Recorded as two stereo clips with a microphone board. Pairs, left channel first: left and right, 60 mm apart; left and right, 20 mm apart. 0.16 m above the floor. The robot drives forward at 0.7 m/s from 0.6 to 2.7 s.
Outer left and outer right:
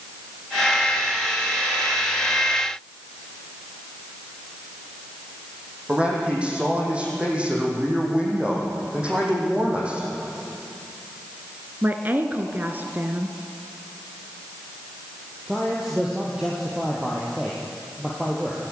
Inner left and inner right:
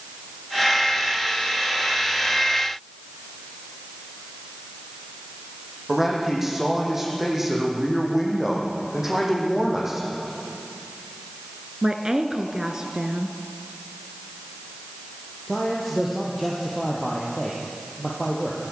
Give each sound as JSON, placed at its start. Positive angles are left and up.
{"t": 5.9, "sound": "a man speaking", "side_deg": -20, "distance_m": 7.5}
{"t": 11.8, "sound": "a woman speaking", "side_deg": -30, "distance_m": 2.5}
{"t": 15.5, "sound": "a man speaking", "side_deg": -5, "distance_m": 4.0}